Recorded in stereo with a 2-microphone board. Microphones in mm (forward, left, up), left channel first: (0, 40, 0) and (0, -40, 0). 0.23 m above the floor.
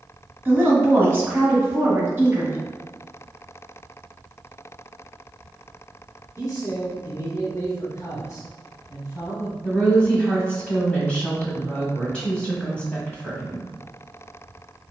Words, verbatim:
The little boys crowded forward eagerly. He sailed immediately for Cadiz, and found that the rosy hearthstone and sheltered rug were too circumspect for him.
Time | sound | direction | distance
0.5 | a woman speaking | 25° right (ahead or behind) | 1.3 m
6.4 | a man speaking | 35° left (ahead or behind) | 1.7 m
9.6 | a woman speaking | 15° left (ahead or behind) | 1.1 m